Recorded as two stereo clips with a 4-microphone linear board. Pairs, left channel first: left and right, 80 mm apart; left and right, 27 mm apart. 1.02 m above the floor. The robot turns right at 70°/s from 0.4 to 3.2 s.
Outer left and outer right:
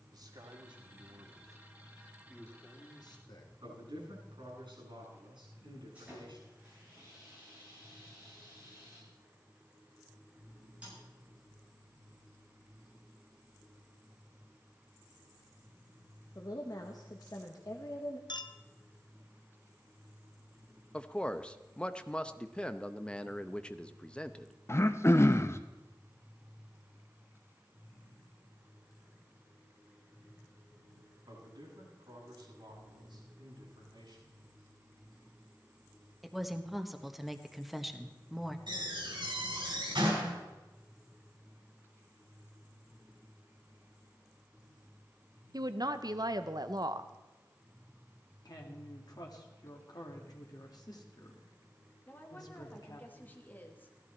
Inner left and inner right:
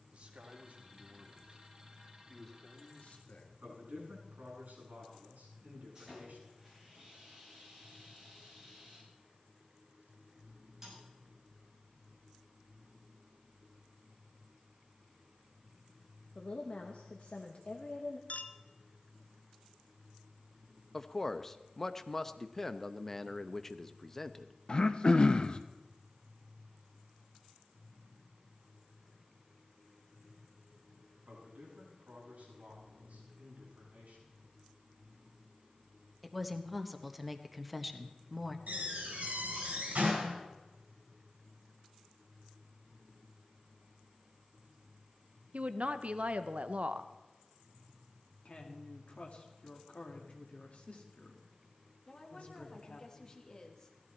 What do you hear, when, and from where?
0.1 s a man speaking: 125° right, 2 m; by 3.5 s 70° left, 2 m
3.6 s a man speaking: 80° right, 8 m
6.0 s sawing: 15° right (ahead or behind), 8.5 m
10.8 s a snare drum: 15° right (ahead or behind), 7.5 m
16.4 s a woman speaking: 50° left (ahead or behind), 1.1 m
18.3 s a clink: 65° left (ahead or behind), 0.6 m
20.9 s a man speaking: 15° left (ahead or behind), 0.7 m
24.7 s throat clearing: 35° left (ahead or behind), 0.5 m
31.2 s a man speaking: 70° right (ahead or behind), 7.5 m
36.2 s a woman speaking: centre (ahead or behind), 1.0 m
38.7 s a door slam: 85° right, 4 m
45.5 s a woman speaking: 55° right (ahead or behind), 0.6 m
48.5 s a woman speaking: 60° left (ahead or behind), 1.7 m
52.1 s a woman speaking: 25° left (ahead or behind), 1.6 m